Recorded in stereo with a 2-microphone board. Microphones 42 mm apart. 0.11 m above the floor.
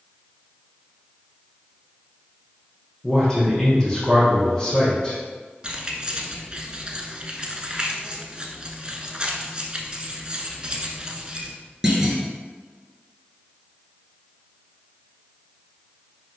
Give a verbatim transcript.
What an indescribable sight!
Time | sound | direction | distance
3.0 | a man speaking | centre (ahead or behind) | 2.5 m
5.6 | keys jangling | 25° right (ahead or behind) | 1.0 m
11.8 | a clunk | 15° right (ahead or behind) | 1.8 m